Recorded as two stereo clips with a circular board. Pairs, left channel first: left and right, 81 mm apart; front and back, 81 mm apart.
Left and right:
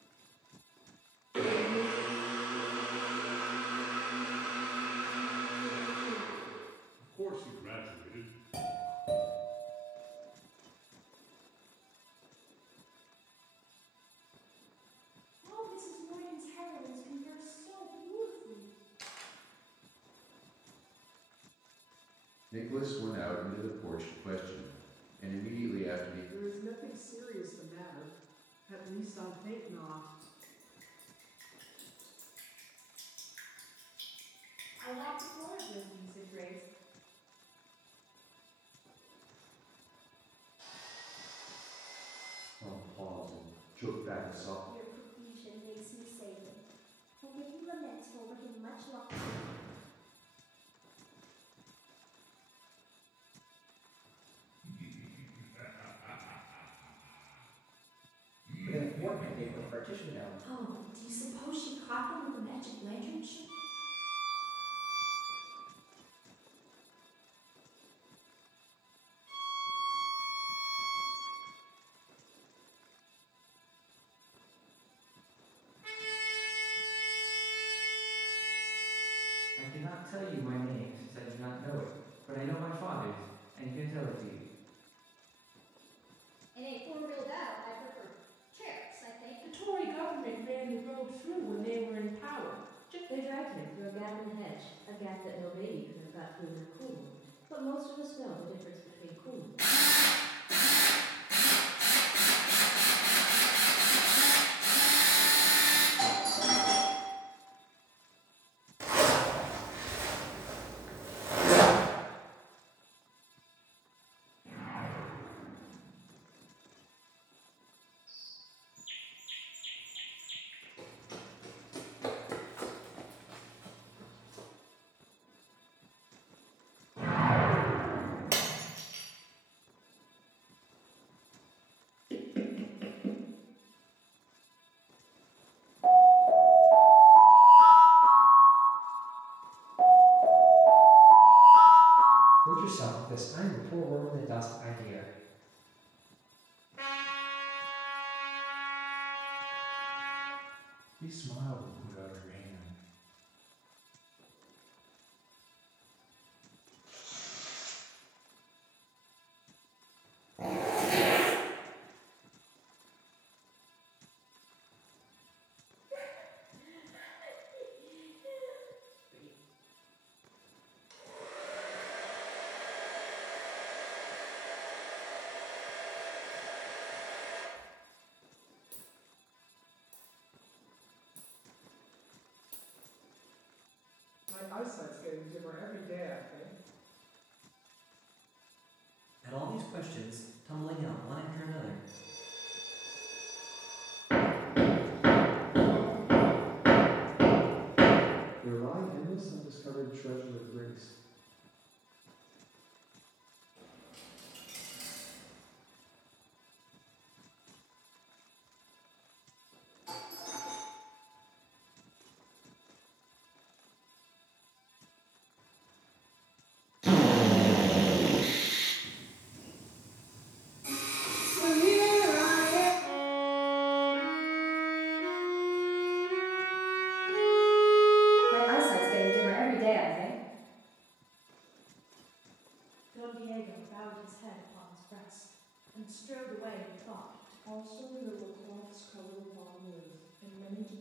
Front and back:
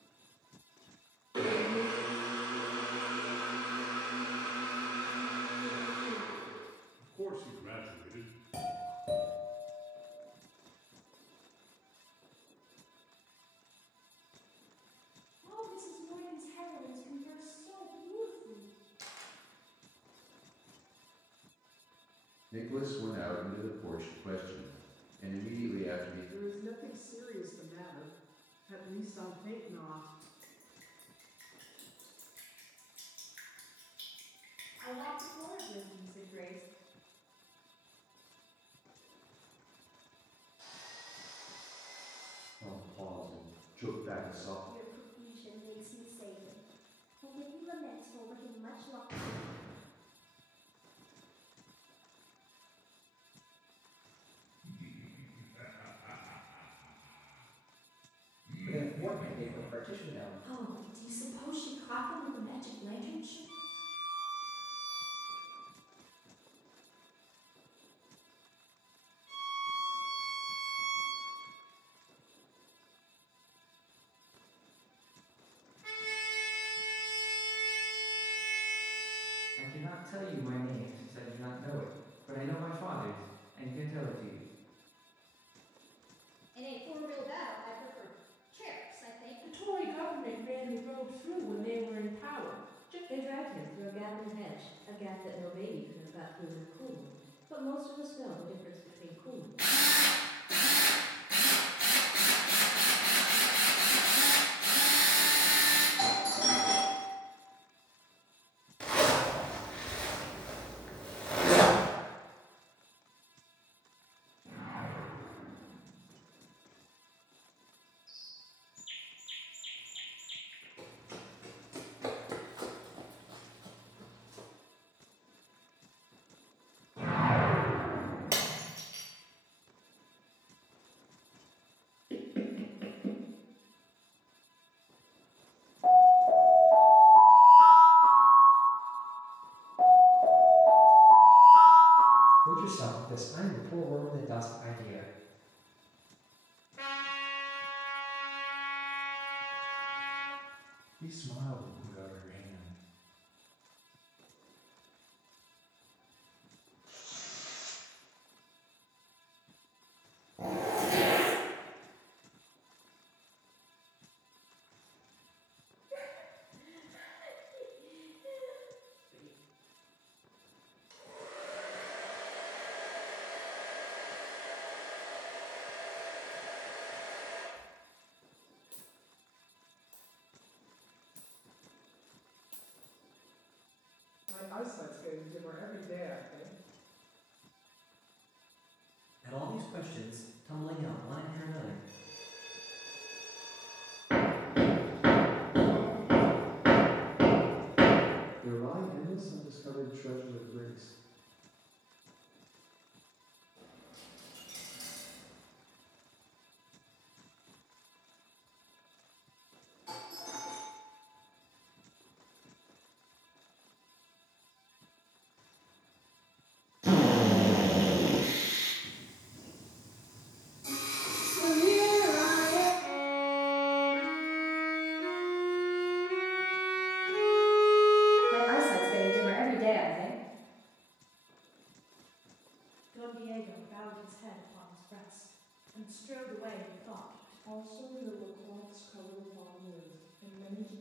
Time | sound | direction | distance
1.3 | a blender | 165° right | 1.1 m
7.0 | a man speaking | 165° left | 1.4 m
8.5 | a doorbell | 115° left | 1.7 m
15.4 | a woman speaking | 40° right | 1.5 m
19.0 | a camera shutter | 170° left | 0.6 m
22.5 | a man speaking | 170° left | 1.1 m
26.3 | a woman speaking | 50° right | 1.2 m
30.2 | dripping | 125° left | 1.2 m
34.8 | a woman speaking | 70° right | 1.6 m
40.6 | sawing | 145° left | 1.6 m
42.6 | a man speaking | 135° right | 1.3 m
44.7 | a woman speaking | 125° right | 1.4 m
49.1 | an explosion | 70° right | 1.8 m
54.6 | laughter | 160° right | 1.7 m
58.6 | a man speaking | 50° left | 1.2 m
60.4 | a woman speaking | 45° right | 1.9 m
63.5 | a violin | 90° right | 1.8 m
69.3 | a violin | 100° left | 1.4 m
75.8 | a trumpet | 60° right | 1.2 m
79.6 | a man speaking | 140° right | 1.3 m
86.5 | a woman speaking | 75° left | 1.3 m
89.4 | a woman speaking | 160° left | 1.3 m
93.1 | a woman speaking | 95° left | 2.0 m
99.6 | a drill | 125° left | 1.2 m
106.0 | a doorbell | 165° left | 1.6 m
108.8 | a zipper | 65° right | 0.6 m
114.5 | a whoosh | 155° left | 0.5 m
118.1 | a bird | 115° right | 0.8 m
120.8 | running footsteps | 115° left | 1.4 m
127.0 | a whoosh | 135° right | 1.2 m
128.3 | breaking glass | 135° right | 0.7 m
132.1 | knocking | 165° right | 0.9 m
135.8 | an alarm | 150° left | 1.4 m
142.4 | a man speaking | 40° right | 2.0 m
146.8 | a trumpet | 45° left | 0.6 m
151.0 | a man speaking | 40° left | 1.1 m
156.9 | tearing paper | 175° right | 1.6 m
160.4 | a zipper | 170° left | 0.5 m
165.9 | laughter | 95° right | 1.9 m
170.9 | a hair dryer | 170° right | 0.9 m
177.6 | a dropped coin | 100° right | 0.5 m
184.3 | a woman speaking | 40° right | 1.7 m
189.2 | a man speaking | 15° right | 1.1 m
191.9 | a bell | 70° left | 0.6 m
194.1 | hammering | 130° left | 0.6 m
198.4 | a man speaking | 150° left | 1.6 m
203.6 | a dropped coin | straight behind | 1.0 m
209.9 | a doorbell | 155° right | 1.8 m
216.8 | a drill | 175° right | 0.5 m
218.8 | singing | 30° left | 0.7 m
222.8 | a violin | 90° left | 0.7 m
228.3 | a woman speaking | 120° right | 1.2 m
232.9 | a woman speaking | 120° left | 1.6 m
237.4 | a woman speaking | 55° right | 1.8 m